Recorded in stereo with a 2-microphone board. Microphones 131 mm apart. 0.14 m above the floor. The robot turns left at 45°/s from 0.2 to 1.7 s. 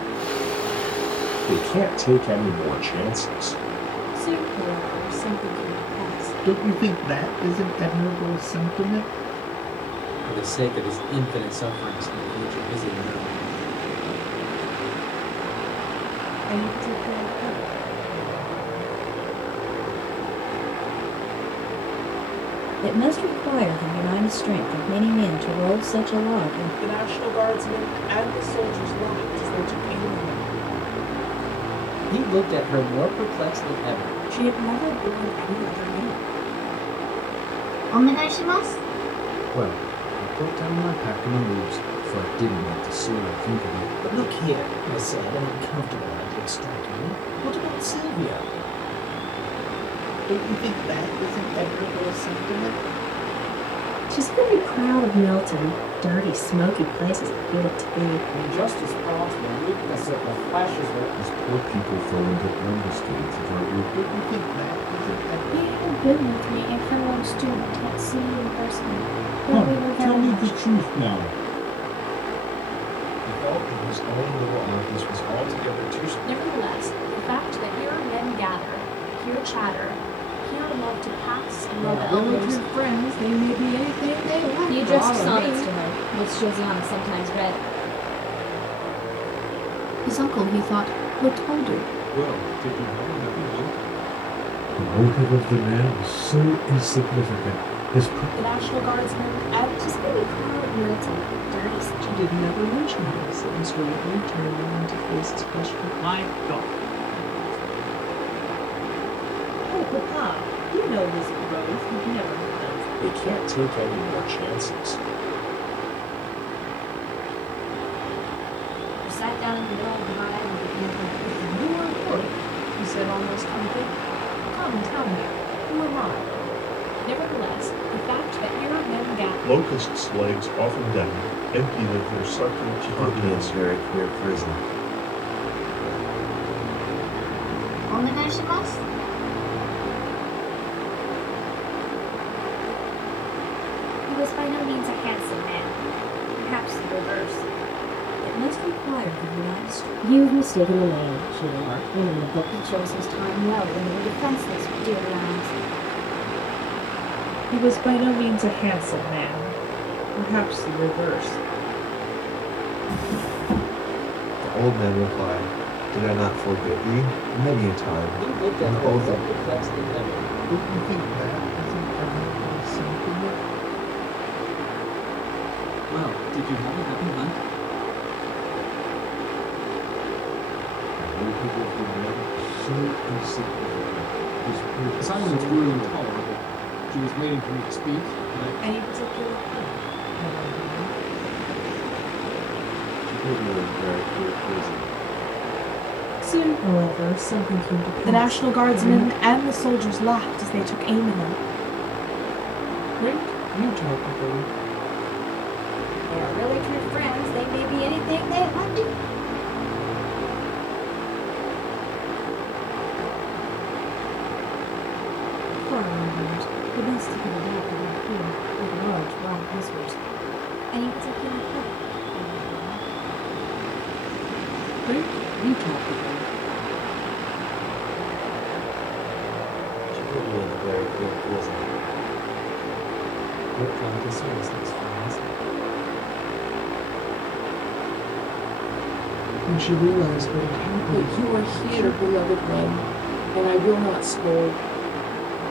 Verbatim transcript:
They can't take any more chances. Therefore, something can pass. Don't you think that is an admirable sentiment? For the sake of his infinite sufferings in the future, is it not? And you take care of her. It must require the united strength of many men to roll such a log. The National Guardsmen and the soldiers laughed as they took aim at him. He looked at her more perplexed than ever. She had never borne any other name. Onegaishimasu? Well, I put down my pack and my leaves, for I didn't want to see or think of it. But look here, I said, an uncomfortable idea struck me. What about Sylvia? Don't you think that is an admirable sentiment? She's very proud of Milton. Dirty, smoky places are good to be. And just as proud of the weakness of the flashes that these poor people fell into ambuscades of our group. Don't you think that is an admirable? You have been with me a fellow student at C U University. Come, tell me the truth now. He felt that his own little office was altogether too small. Nevertheless, the fact that here men gather, here chatter, here love to pass and rub elbows. With friends, they may be anything they want. He addressed sonnets to her, which Josiana sometimes read. His uncle, he thought, looked older. Well, did you have a happy motive? The motive of the man was so insignificant. His the National Guardsmen and just very proud of Milton. Dirty. She did never mention him, said Mister Whitley, turning around to face his question. My God. Oh, Papa, you know Lizzie Rose. You've never heard of. They can't take any more chances. He sat down in the middle of the hive and began to think. Who are you? He said almost humbly. Come, tell me, who am I? Nevertheless, the fact that here men gather. Locusts' legs often down, emptied of their succulent contents. Very queer prison. Onegaishimasu? He was by no means a handsome man. Perhaps the reverse. It must require the united strength. You've mistaken the man, she remarked. And in the book he chose his time well when they were defenseless with dear lives. He was by no means a handsome man. Perhaps the reverse. The old man replied, Did I not forbid thee? Many a time. He looked at both of perplexed and ever. Don't you think that isn't admirable sentiment? Well, did you have a happy hunt? The motive of the man was so insignificant. The silence grew intolerable. She was waiting for me to speak. Any particular thing? She gave me a very clear prison. Soon, however, something came to pass. The National Guardsmen mm-hmm. and the soldiers laughed as they took aim at him. Rick, you talk to them. They are really true friends. They may be anything they want to. The best he could adapt to that fear, with large, loud whispers. Any particular thought? Rick, you talk to them. She put me in a very clear prison. What kind of service next friends? When she realized what had happened. But you are here, beloved one, and I will not scold.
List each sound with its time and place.
1.5 s a man speaking: 60° left (ahead or behind), 2 m; by 3.6 s 55° left (ahead or behind), 2 m
4.2 s a woman speaking: 25° left (ahead or behind), 2.5 m
6.5 s a man speaking: 5° right (ahead or behind), 1.9 m
10.3 s a man speaking: 35° left (ahead or behind), 2 m
16.5 s a woman speaking: 55° left (ahead or behind), 2 m
22.8 s a woman speaking: 45° left (ahead or behind), 2 m
26.8 s a woman speaking: 45° left (ahead or behind), 3 m
32.1 s a man speaking: 30° left (ahead or behind), 1.1 m
34.3 s a woman speaking: 30° left (ahead or behind), 1.6 m
37.9 s a woman speaking: 15° right (ahead or behind), 1.4 m
39.5 s a man speaking: 5° right (ahead or behind), 1.1 m
44.0 s a man speaking: 35° left (ahead or behind), 1.9 m
50.3 s a man speaking: 40° left (ahead or behind), 2.0 m
54.1 s a woman speaking: 20° left (ahead or behind), 1.0 m
58.3 s a man speaking: 25° left (ahead or behind), 1.5 m
61.2 s a man speaking: 20° right (ahead or behind), 1.1 m
63.9 s a man speaking: 35° left (ahead or behind), 1.8 m
65.5 s a woman speaking: 35° left (ahead or behind), 3.5 m
69.5 s a man speaking: 50° left (ahead or behind), 2.5 m
73.2 s a man speaking: 40° left (ahead or behind), 2 m
76.2 s a woman speaking: 30° left (ahead or behind), 1.9 m
81.8 s a woman speaking: 25° right (ahead or behind), 1.4 m
84.7 s a woman speaking: 35° left (ahead or behind), 1.6 m
90.1 s a woman speaking: centre (ahead or behind), 1.0 m
92.1 s a man speaking: 50° left (ahead or behind), 3 m
94.8 s a man speaking: 5° right (ahead or behind), 1.2 m
98.4 s a woman speaking: 35° right (ahead or behind), 1.3 m
99.8 s a woman speaking: 25° left (ahead or behind), 2.0 m
102.0 s a woman speaking: 40° left (ahead or behind), 2 m
106.0 s a man speaking: 5° left (ahead or behind), 1.1 m
109.7 s a woman speaking: 25° left (ahead or behind), 2 m
113.0 s a man speaking: 35° left (ahead or behind), 1.8 m
119.0 s a woman speaking: 20° left (ahead or behind), 1.7 m
121.2 s a woman speaking: 25° right (ahead or behind), 1.3 m
127.0 s a woman speaking: 50° left (ahead or behind), 2 m
129.4 s a man speaking: 50° left (ahead or behind), 3 m
132.8 s a man speaking: 5° left (ahead or behind), 1.7 m
137.9 s a woman speaking: 25° right (ahead or behind), 1.1 m
144.1 s a woman speaking: 15° right (ahead or behind), 1.6 m
148.2 s a woman speaking: 30° right (ahead or behind), 1.5 m
150.0 s a woman speaking: 30° left (ahead or behind), 2.5 m
152.5 s a woman speaking: 30° left (ahead or behind), 1.9 m
157.5 s a woman speaking: 50° left (ahead or behind), 3 m
162.9 s a drawer: 65° left (ahead or behind), 1.6 m
164.4 s a man speaking: 25° left (ahead or behind), 2.5 m
168.2 s a man speaking: 40° left (ahead or behind), 2 m
170.5 s a man speaking: 25° right (ahead or behind), 1.1 m
175.9 s a man speaking: centre (ahead or behind), 1.8 m
181.0 s a man speaking: 15° left (ahead or behind), 1.8 m
185.0 s a man speaking: 30° left (ahead or behind), 1.3 m
188.6 s a woman speaking: 5° right (ahead or behind), 1.6 m
193.1 s a man speaking: 25° left (ahead or behind), 2 m
196.2 s a woman speaking: 20° left (ahead or behind), 1.7 m
198.1 s a woman speaking: 5° left (ahead or behind), 1.6 m
203.0 s a woman speaking: 50° left (ahead or behind), 2.5 m
206.1 s a woman speaking: 20° left (ahead or behind), 1.7 m
208.8 s a cowbell: 10° right (ahead or behind), 1.5 m
215.5 s a woman speaking: 50° left (ahead or behind), 1.7 m
220.7 s a woman speaking: 40° left (ahead or behind), 1.6 m
224.9 s a woman speaking: 35° left (ahead or behind), 2 m
229.9 s a man speaking: 55° left (ahead or behind), 3 m
233.6 s a man speaking: 50° left (ahead or behind), 2.5 m
239.5 s a woman speaking: 25° left (ahead or behind), 1.7 m
240.9 s a woman speaking: 35° left (ahead or behind), 1.8 m